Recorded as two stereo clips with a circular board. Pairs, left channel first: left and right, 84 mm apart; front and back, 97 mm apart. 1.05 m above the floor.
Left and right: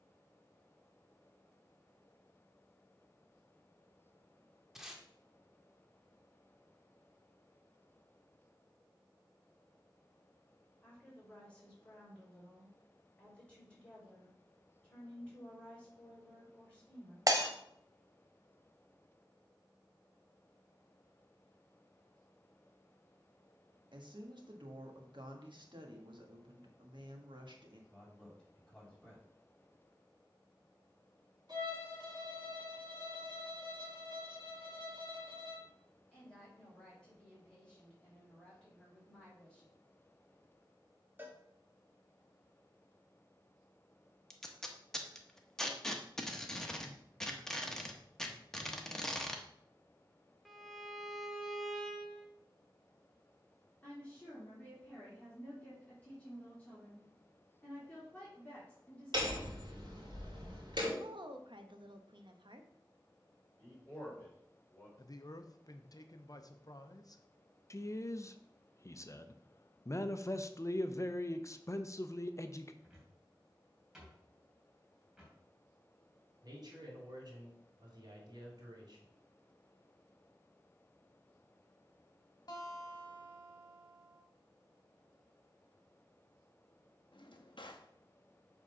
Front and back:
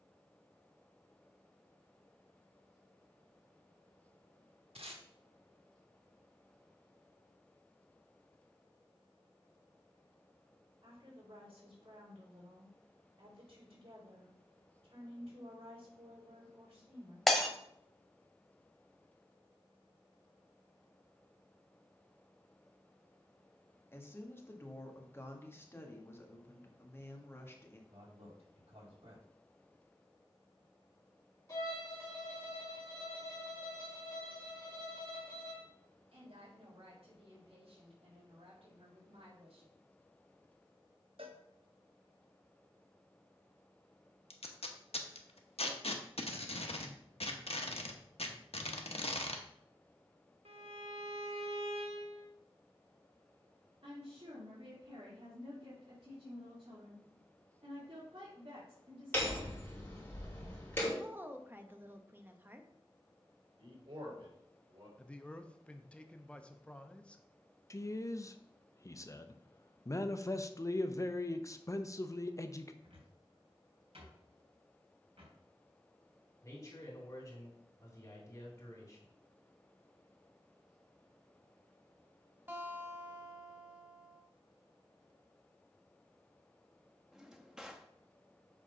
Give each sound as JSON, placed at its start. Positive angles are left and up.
{"t": 4.8, "sound": "tape being pulled", "azimuth_deg": -175, "distance_m": 1.2}
{"t": 10.8, "sound": "a woman speaking", "azimuth_deg": 165, "distance_m": 4.5}
{"t": 17.3, "sound": "breaking glass", "azimuth_deg": -85, "distance_m": 1.1}
{"t": 23.9, "sound": "a woman speaking", "azimuth_deg": -65, "distance_m": 1.4}
{"t": 27.9, "sound": "a man speaking", "azimuth_deg": 170, "distance_m": 4.5}
{"t": 31.5, "sound": "a violin", "azimuth_deg": -55, "distance_m": 2.5}
{"t": 36.1, "sound": "a woman speaking", "azimuth_deg": 170, "distance_m": 4.5}
{"t": 41.2, "sound": "a cowbell", "azimuth_deg": -155, "distance_m": 1.0}
{"t": 44.3, "sound": "tape being pulled", "azimuth_deg": 5, "distance_m": 1.0}
{"t": 50.5, "sound": "a violin", "azimuth_deg": 180, "distance_m": 1.0}
{"t": 53.8, "sound": "a woman speaking", "azimuth_deg": 160, "distance_m": 2.5}
{"t": 59.1, "sound": "hammering", "azimuth_deg": -65, "distance_m": 2.5}
{"t": 61.0, "sound": "a woman speaking", "azimuth_deg": -110, "distance_m": 0.9}
{"t": 63.6, "sound": "a man speaking", "azimuth_deg": 155, "distance_m": 4.0}
{"t": 65.0, "sound": "a man speaking", "azimuth_deg": 75, "distance_m": 0.7}
{"t": 67.7, "sound": "a man speaking", "azimuth_deg": 50, "distance_m": 0.6}
{"t": 72.8, "sound": "a cupboard door", "azimuth_deg": -175, "distance_m": 3.0}
{"t": 76.4, "sound": "a man speaking", "azimuth_deg": -60, "distance_m": 3.0}
{"t": 82.5, "sound": "a guitar", "azimuth_deg": 115, "distance_m": 1.6}
{"t": 87.1, "sound": "a drawer", "azimuth_deg": 100, "distance_m": 0.8}